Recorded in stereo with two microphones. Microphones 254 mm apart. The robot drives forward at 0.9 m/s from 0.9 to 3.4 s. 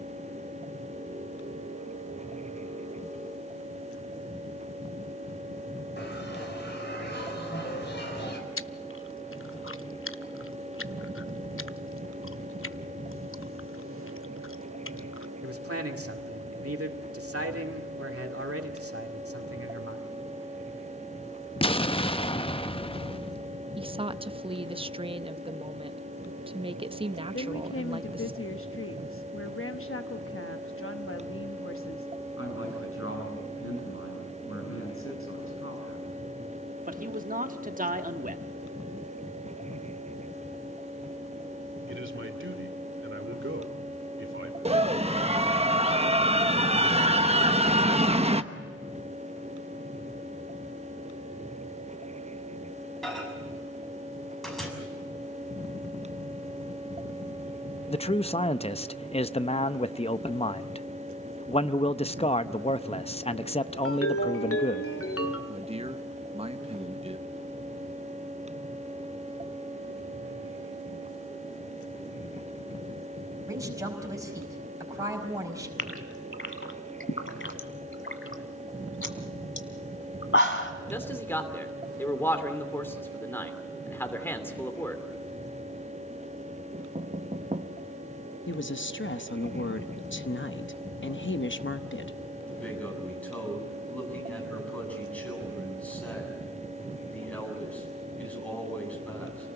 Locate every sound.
6.0 s a bell: 45° left (ahead or behind), 4.5 m
8.6 s chewing: 55° left (ahead or behind), 0.6 m
15.4 s a man speaking: 65° right (ahead or behind), 2 m
21.6 s an explosion: 20° left (ahead or behind), 0.5 m
23.8 s a woman speaking: 20° right (ahead or behind), 0.5 m
27.3 s a woman speaking: 55° left (ahead or behind), 1.0 m
32.4 s a man speaking: 60° left (ahead or behind), 7.5 m
36.9 s a man speaking: 30° right (ahead or behind), 1.2 m
41.9 s a man speaking: 50° right (ahead or behind), 2.5 m
44.6 s a scream: 25° right (ahead or behind), 1.0 m
53.0 s a microwave: centre (ahead or behind), 6.5 m
57.9 s a man speaking: 25° left (ahead or behind), 0.6 m
63.9 s a ringtone: 60° left (ahead or behind), 1.9 m
65.5 s a man speaking: 25° right (ahead or behind), 0.8 m
73.5 s a woman speaking: 15° right (ahead or behind), 5 m
75.8 s a gasp: 55° left (ahead or behind), 1.7 m
80.9 s a man speaking: 10° left (ahead or behind), 2.5 m
86.7 s knocking: 30° right (ahead or behind), 1.0 m
88.5 s a woman speaking: 50° left (ahead or behind), 0.8 m
92.5 s a man speaking: 5° left (ahead or behind), 8 m